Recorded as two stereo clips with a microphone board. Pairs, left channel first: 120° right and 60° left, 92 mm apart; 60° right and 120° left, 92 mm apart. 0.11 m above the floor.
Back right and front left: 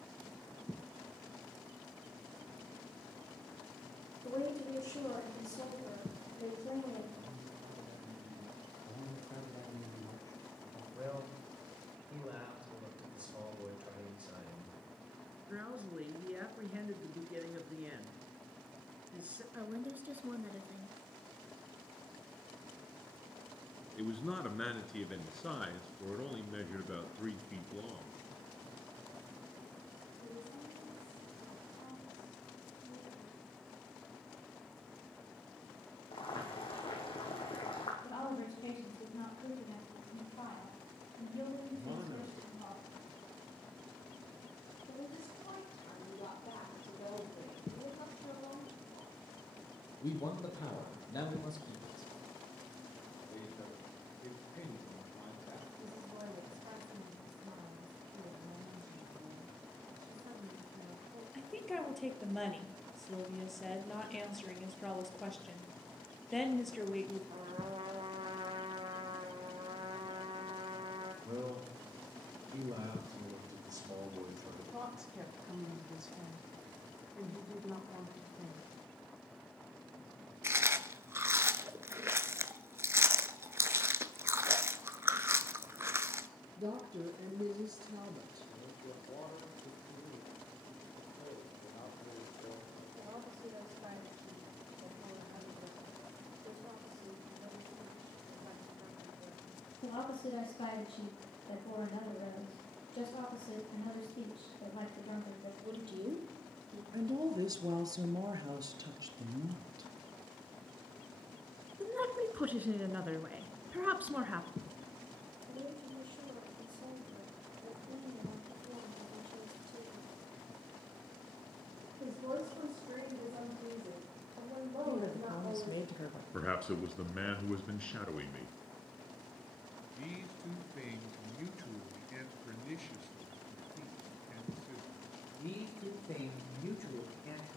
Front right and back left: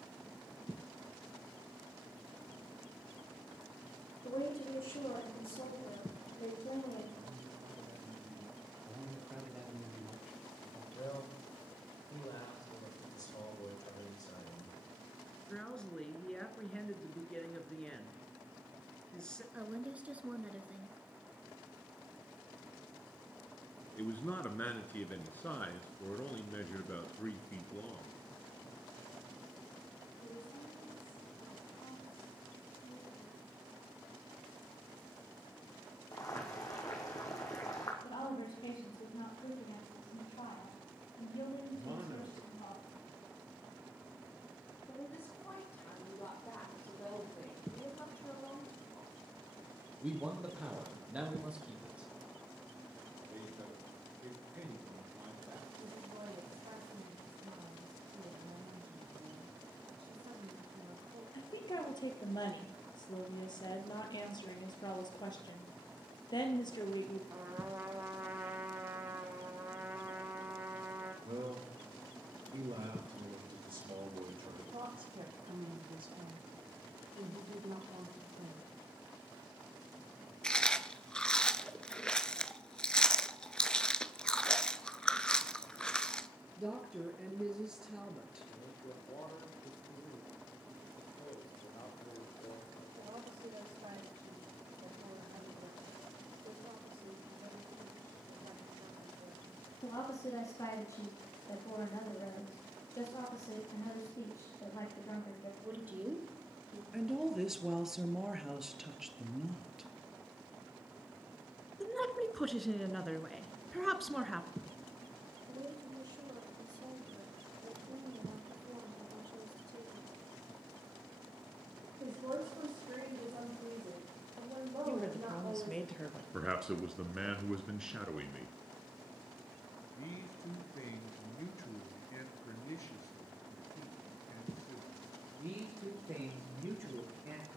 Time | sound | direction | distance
4.2 | a woman speaking | 75° right | 5.5 m
7.2 | a man speaking | 80° left | 4.5 m
8.9 | a man speaking | 165° right | 3.5 m
10.9 | a man speaking | 15° right | 6 m
15.5 | a woman speaking | 10° left | 1.6 m
19.5 | a woman speaking | 75° left | 1.2 m
23.9 | a man speaking | 45° right | 1.2 m
30.2 | a woman speaking | 80° right | 6.5 m
36.1 | boiling | 110° right | 3.5 m
38.0 | a woman speaking | 80° right | 8.5 m
41.7 | a man speaking | 80° left | 2.5 m
44.9 | a woman speaking | 125° right | 4.5 m
50.0 | a man speaking | 165° right | 4 m
53.2 | a man speaking | straight behind | 5 m
55.8 | a woman speaking | 100° left | 5 m
61.3 | a woman speaking | 30° right | 3 m
67.3 | a trumpet | 60° left | 3 m
71.2 | a man speaking | 105° left | 7.5 m
74.7 | a woman speaking | 145° left | 5.5 m
80.4 | chewing | 15° left | 0.6 m
86.6 | a woman speaking | 40° left | 1.6 m
88.5 | a man speaking | 100° right | 3.5 m
93.0 | a woman speaking | 110° left | 7.5 m
99.8 | a woman speaking | 110° right | 9 m
105.6 | a woman speaking | 55° left | 3.5 m
106.9 | a woman speaking | 35° left | 1.7 m
111.8 | a woman speaking | 30° left | 1.1 m
115.5 | a woman speaking | 80° left | 4 m
122.0 | a woman speaking | 75° left | 4 m
124.8 | a woman speaking | 140° right | 2 m
126.3 | a man speaking | 175° right | 1.1 m
129.9 | a man speaking | 30° right | 2 m
135.4 | a man speaking | straight behind | 5.5 m